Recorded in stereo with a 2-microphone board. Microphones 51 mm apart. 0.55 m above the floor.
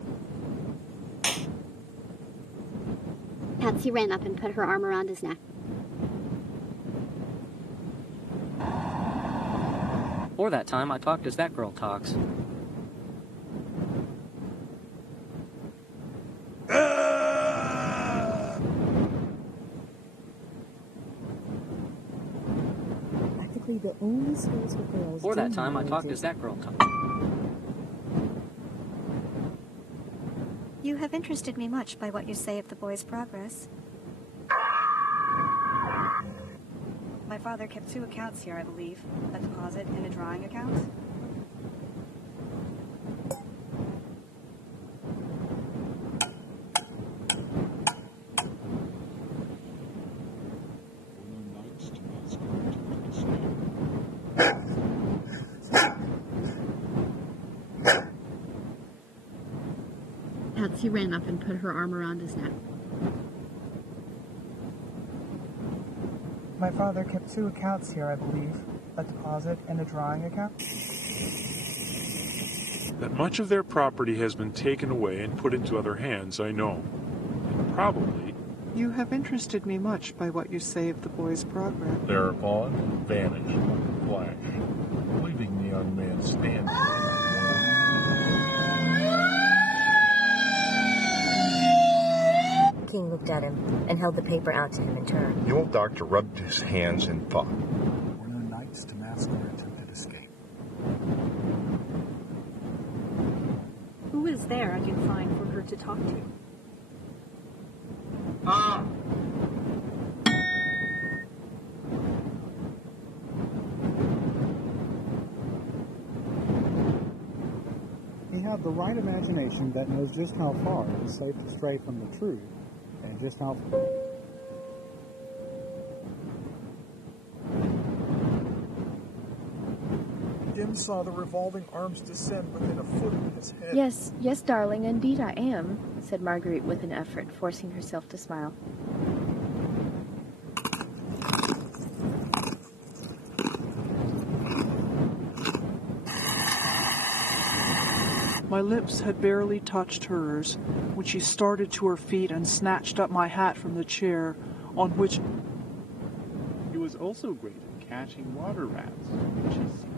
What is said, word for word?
Patsy ran up and put her arm around his neck. Or that time I talked as that girl talks. Practically the only schools for girls. Or that time I talked as that girl talks. You have interested me much by what you say of the boy's progress. My father kept two accounts here, I believe. A deposit and a drawing account. Patsy ran up and put her arm around his neck. My father kept two accounts here, I believe. A deposit and a drawing account. That much of their property has been taken away and put into other hands, I know. And probably... You have interested me much by what you say of the boy's progress. Thereupon, vanished like a flash, leaving the young man standing. King looked at him and held the paper out to him in turn. The old doctor rubbed his hands in thought. Were no knights to mask our attempted escape. Who is there I can find for her to talk to? Ah! He had the right imagination that knows just how far it is safe to stray from the truth. And just how... Jim saw the revolving arms descend within a foot of his head. Yes, yes, darling, indeed I am, said Marguerite with an effort, forcing herself to smile. My lips had barely touched hers when she started to her feet and snatched up my hat from the chair on which... He was also great at catching water rats, which is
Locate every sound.
1.2 s a clap: 10° right (ahead or behind)
3.6 s a woman speaking: 5° left (ahead or behind)
8.6 s a door slam: 15° right (ahead or behind)
10.4 s a man speaking: 15° right (ahead or behind)
16.7 s a shout: 15° left (ahead or behind)
23.4 s a woman speaking: 65° right (ahead or behind)
25.2 s a man speaking: 20° right (ahead or behind)
26.8 s a piano: 10° right (ahead or behind)
30.8 s a woman speaking: 5° left (ahead or behind)
34.5 s a scream: 60° right (ahead or behind)
37.3 s a woman speaking: 20° left (ahead or behind)
43.3 s a clink: 75° left (ahead or behind)
46.2 s cutlery clinking: 60° left (ahead or behind)
51.1 s a man speaking: 10° right (ahead or behind)
54.4 s a dog barking: 80° left
60.6 s a woman speaking: 15° left (ahead or behind)
66.6 s a woman speaking: 70° right (ahead or behind)
70.6 s frying: 55° right (ahead or behind)
73.0 s a man speaking: 5° left (ahead or behind)
78.8 s a woman speaking: 20° left (ahead or behind)
82.1 s a man speaking: 35° left (ahead or behind)
86.7 s a siren: 65° left (ahead or behind); by 92.7 s 5° right (ahead or behind)
92.8 s a woman speaking: 65° left (ahead or behind)
95.5 s a man speaking: 50° right (ahead or behind)
98.1 s a man speaking: 70° left (ahead or behind)
104.1 s a woman speaking: 40° left (ahead or behind)
108.5 s a scream: 30° right (ahead or behind)
110.3 s a guitar: 15° left (ahead or behind)
118.3 s a man speaking: 80° right
123.7 s a piano: 30° left (ahead or behind)
130.6 s a woman speaking: 55° left (ahead or behind)
133.7 s a woman speaking: 5° right (ahead or behind)
140.6 s chewing: 55° left (ahead or behind)
146.1 s sawing: 45° left (ahead or behind)
148.5 s a woman speaking: 25° left (ahead or behind)
156.7 s a man speaking: 25° left (ahead or behind)